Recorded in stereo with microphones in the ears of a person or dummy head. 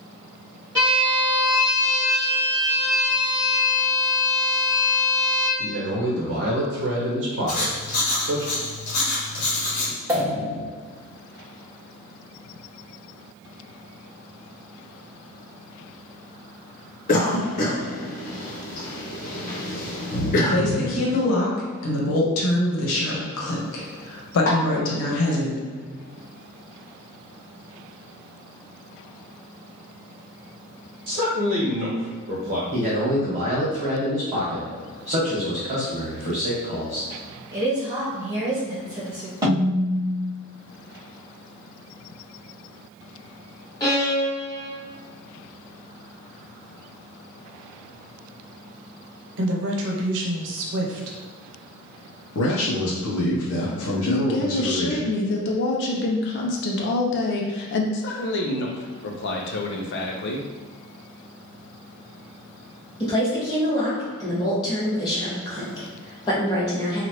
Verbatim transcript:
He had only the violet thread in his pocket. Place the key in the lock, and the bolt turned with a sharp click. Button-Bright did not hesitate. Certainly not, replied. He had only the violet thread in his pocket, such as was customary for sick calls. It is hot in here, isn't it? Said the super. And the retribution was swift. Rationalists believe that, from general consideration... assured me that the watch had been constant all day, and... Certainly not, replied Toad emphatically. He placed the key in the lock, and the bolt turned with a sharp click. Button-Bright did not have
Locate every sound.
0.8 s a violin: 15° right (ahead or behind), 1.5 m
5.6 s a man speaking: 60° right (ahead or behind), 0.8 m
7.5 s writing: 55° left (ahead or behind), 1.4 m
10.1 s a pop: 10° right (ahead or behind), 1.1 m
17.1 s a cough: 50° left (ahead or behind), 0.6 m
20.4 s a woman speaking: 75° left (ahead or behind), 1.1 m
24.5 s a snare drum: 45° left (ahead or behind), 1.1 m
31.1 s a man speaking: 50° right (ahead or behind), 1.2 m
32.7 s a man speaking: 40° right (ahead or behind), 1.2 m
37.5 s a woman speaking: 20° right (ahead or behind), 1.5 m
39.4 s a snare drum: 25° right (ahead or behind), 1.2 m
43.8 s a violin: 25° left (ahead or behind), 1.5 m
49.4 s a woman speaking: 65° right (ahead or behind), 0.8 m
52.4 s a man speaking: 80° left, 0.7 m
54.1 s a woman speaking: 50° left (ahead or behind), 0.6 m
57.9 s a man speaking: 50° left (ahead or behind), 0.6 m
63.0 s a woman speaking: 25° left (ahead or behind), 1.4 m